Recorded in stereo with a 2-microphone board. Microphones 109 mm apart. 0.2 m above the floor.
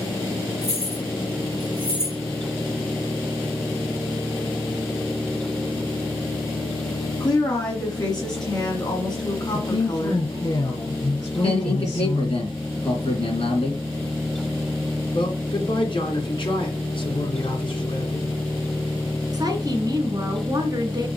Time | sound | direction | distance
0.6 | keys jangling | 75° left (ahead or behind) | 3.5 m
7.2 | a woman speaking | 45° left (ahead or behind) | 1.6 m
9.5 | a woman speaking | 45° left (ahead or behind) | 2.5 m
11.4 | a man speaking | 70° left (ahead or behind) | 4.5 m
15.1 | a man speaking | 55° left (ahead or behind) | 2.5 m
19.3 | a woman speaking | 40° right (ahead or behind) | 2.5 m